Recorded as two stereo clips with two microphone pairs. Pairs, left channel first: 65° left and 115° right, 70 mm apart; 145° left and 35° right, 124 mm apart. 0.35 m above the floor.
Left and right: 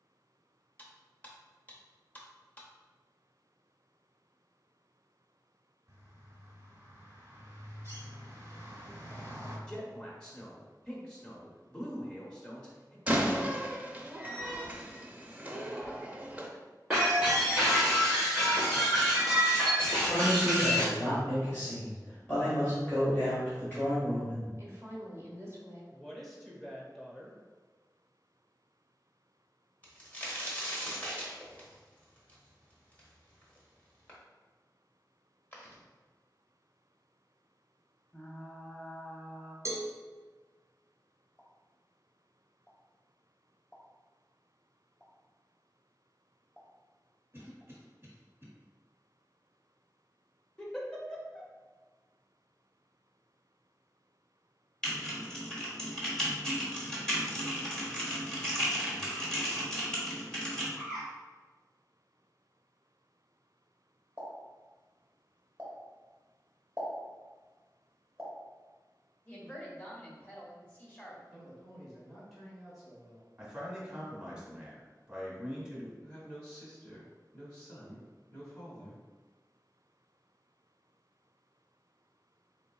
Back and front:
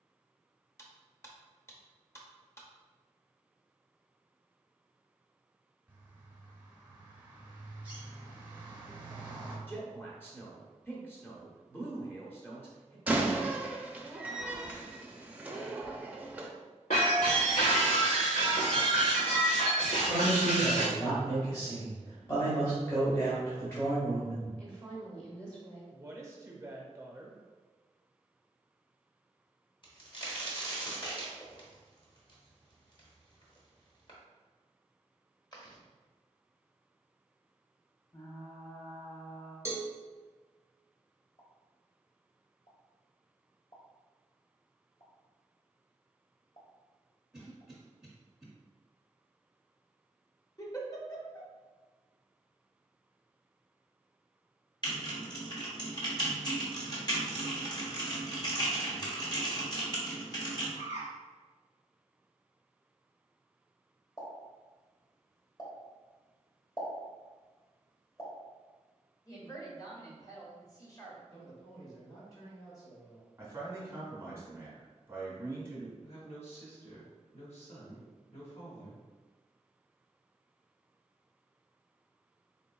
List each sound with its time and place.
0.8 s cutlery clinking: 100° left, 0.7 m
5.9 s a bird: 100° right, 1.1 m
9.7 s a man speaking: 110° left, 0.8 m
13.1 s a door slam: 90° right, 0.5 m
16.9 s breaking glass: 160° left, 1.7 m
19.9 s a man speaking: 115° left, 1.7 m
24.6 s a woman speaking: 135° right, 1.4 m
25.9 s a woman speaking: 20° right, 0.9 m
29.8 s a crack: 120° left, 1.1 m
35.5 s chewing: 115° left, 1.2 m
38.1 s frying: 135° left, 0.7 m
39.6 s a cowbell: 95° right, 0.8 m
41.4 s a pop: 130° left, 0.7 m
47.3 s a cough: 115° right, 1.4 m
50.6 s a giggle: 130° left, 0.8 m
54.8 s typing on a keyboard: 140° left, 1.3 m
60.8 s a bird: 155° left, 1.9 m
64.2 s a pop: 175° right, 1.0 m
69.2 s a woman speaking: 120° left, 1.3 m
71.3 s a man speaking: 160° left, 1.6 m
73.4 s a man speaking: 55° right, 1.1 m
76.0 s a man speaking: 135° left, 1.8 m